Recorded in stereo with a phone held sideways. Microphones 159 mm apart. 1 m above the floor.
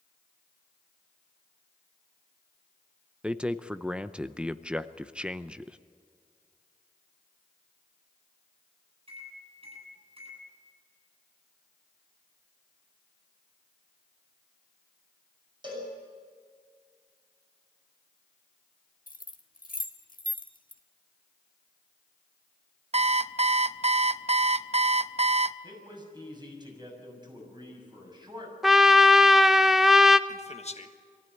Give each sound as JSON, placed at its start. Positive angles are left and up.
{"t": 3.2, "sound": "a man speaking", "side_deg": -5, "distance_m": 0.7}
{"t": 9.1, "sound": "a microwave", "side_deg": -40, "distance_m": 9.5}
{"t": 15.6, "sound": "a cowbell", "side_deg": -30, "distance_m": 7.5}
{"t": 19.1, "sound": "keys jangling", "side_deg": 65, "distance_m": 1.4}
{"t": 22.9, "sound": "an alarm clock", "side_deg": -45, "distance_m": 0.5}
{"t": 25.6, "sound": "a man speaking", "side_deg": -30, "distance_m": 6.5}
{"t": 28.6, "sound": "a trumpet", "side_deg": 0, "distance_m": 0.7}
{"t": 30.3, "sound": "a man speaking", "side_deg": 45, "distance_m": 1.3}